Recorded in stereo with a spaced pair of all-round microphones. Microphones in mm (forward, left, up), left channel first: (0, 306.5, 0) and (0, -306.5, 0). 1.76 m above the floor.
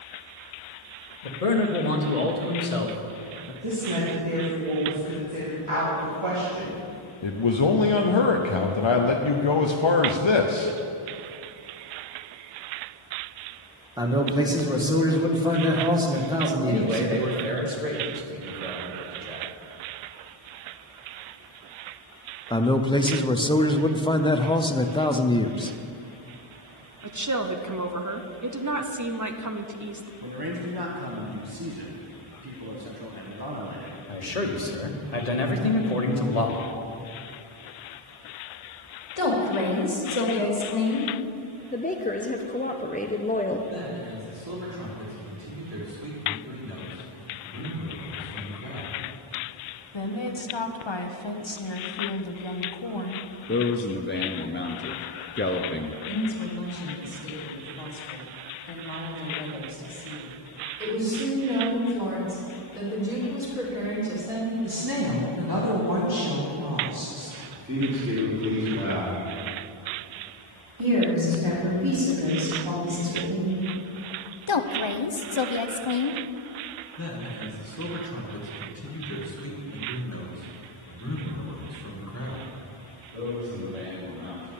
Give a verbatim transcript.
But Bernard will want you all to himself. But this night, therefore, was considered out of the question. It was only on her account that I let you go as far as this. I know places where soldiers wouldn't find that house in a thousand years. Anyway, they were fair and straight. I know places where soldiers wouldn't find that house in a thousand years. A chill had come over her. It did not seem like coming to East. The rains did not come in due season. People of Central and Fatherland. I assure you, sir, I've done everything according to law. Don't rains, Sylvia exclaimed. The bakers have cooperated loyally. Then, as the silver trumpets continued their sweet whispered notes, then they had stopped by a fence near a field of young corn. Those in the van were mounted, galloping. Things were bushing the state with luster, and violent weather succeeded. It was soon known in Florence that the Duke was preparing to send the snail and other one-shot mollusks. Felix gave a pleased laugh. Here is a better piece of this, while Missus Whitney. Don't praise, Sylvia exclaimed. Then, as the silver trumpets continued their sweet and good notes, a rumor arose from the crowd. Those in the van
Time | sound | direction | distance
1.2 | a man speaking | 80° left | 1.3 m
3.6 | a woman speaking | 55° right (ahead or behind) | 2.5 m
7.2 | a man speaking | 50° left (ahead or behind) | 0.7 m
14.0 | a man speaking | 5° right (ahead or behind) | 1.6 m
16.7 | a man speaking | 75° right (ahead or behind) | 2 m
22.5 | a man speaking | 10° left (ahead or behind) | 0.6 m
27.0 | a woman speaking | 30° right (ahead or behind) | 0.8 m
30.2 | a man speaking | 40° right (ahead or behind) | 1.2 m
34.1 | a man speaking | 85° left | 1.4 m
39.2 | a woman speaking | 60° left (ahead or behind) | 2.5 m
41.7 | a woman speaking | 15° left (ahead or behind) | 0.6 m
43.7 | a man speaking | 45° right (ahead or behind) | 4 m
49.9 | a woman speaking | 45° left (ahead or behind) | 0.9 m
53.5 | a man speaking | 20° left (ahead or behind) | 0.5 m
56.1 | a woman speaking | 60° left (ahead or behind) | 1.9 m
60.8 | a woman speaking | 5° right (ahead or behind) | 3.5 m
64.6 | a woman speaking | 35° right (ahead or behind) | 2.0 m
67.5 | a man speaking | 20° right (ahead or behind) | 4 m
70.8 | a woman speaking | 50° right (ahead or behind) | 4.5 m
74.5 | a woman speaking | 45° left (ahead or behind) | 0.7 m
77.0 | a man speaking | 25° left (ahead or behind) | 2 m
83.1 | a man speaking | 75° right (ahead or behind) | 4 m